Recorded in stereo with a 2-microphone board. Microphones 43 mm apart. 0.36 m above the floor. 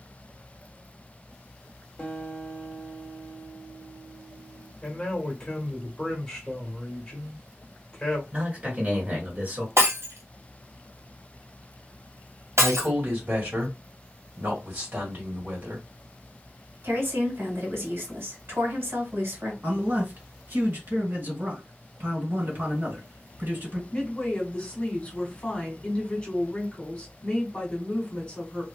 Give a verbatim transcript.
And now we come to the brimstone region. Cap. Not expecting anything of this, so... My cold is better, notwithstanding the weather. Harry soon found that it was useless, tore himself loose for it. On the left, huge pyramids of rock, piled one upon another, produced a... Midway of the sleeves were fine individual wrinkles made by the movements of her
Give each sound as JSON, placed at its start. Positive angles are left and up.
{"t": 2.0, "sound": "a guitar", "side_deg": 20, "distance_m": 1.0}
{"t": 4.8, "sound": "a man speaking", "side_deg": 20, "distance_m": 1.3}
{"t": 8.3, "sound": "a man speaking", "side_deg": -35, "distance_m": 1.8}
{"t": 9.8, "sound": "breaking glass", "side_deg": -80, "distance_m": 1.5}
{"t": 12.6, "sound": "a man speaking", "side_deg": -40, "distance_m": 1.9}
{"t": 16.8, "sound": "a woman speaking", "side_deg": -60, "distance_m": 1.6}
{"t": 19.6, "sound": "a man speaking", "side_deg": -50, "distance_m": 1.9}
{"t": 23.9, "sound": "a woman speaking", "side_deg": 15, "distance_m": 1.4}